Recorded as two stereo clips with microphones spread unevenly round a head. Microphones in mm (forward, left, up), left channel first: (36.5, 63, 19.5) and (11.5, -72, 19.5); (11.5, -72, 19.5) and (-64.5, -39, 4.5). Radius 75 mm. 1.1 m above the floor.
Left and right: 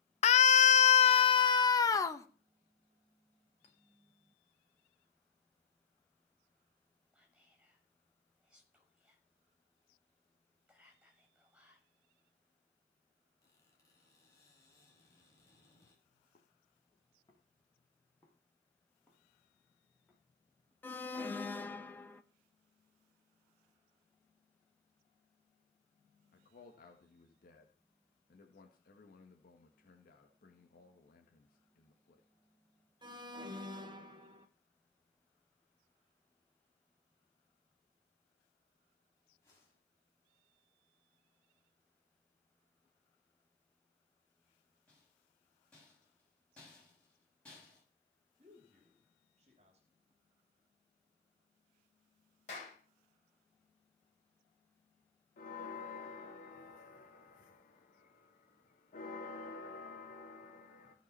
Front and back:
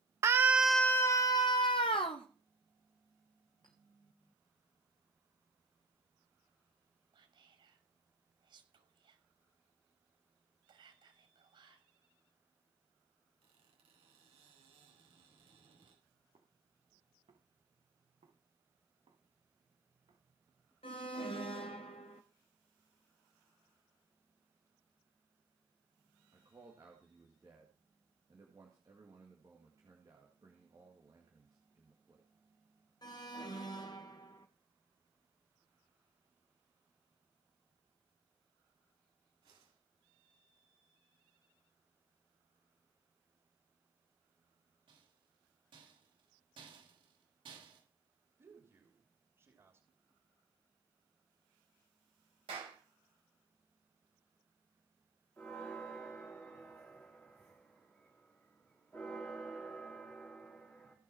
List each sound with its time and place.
0.2 s a scream: 110° left, 0.7 m; by 2.3 s 10° left, 1.4 m
3.6 s a clink: 35° left, 3 m
7.1 s whispering: 175° left, 6 m
13.4 s a squeak: 150° left, 4.5 m
16.1 s footsteps: 120° left, 3 m; by 20.7 s 170° left, 8.5 m
20.8 s an alarm: 5° left, 1.0 m
26.3 s a man speaking: 100° left, 1.9 m
33.0 s an alarm: 55° right, 1.5 m
39.4 s a whoosh: 150° left, 5.5 m
44.9 s a rattle: 165° left, 6.5 m
48.4 s a man speaking: 155° right, 3 m
52.5 s a clap: 125° left, 5 m
55.4 s a bell: 55° left, 2.5 m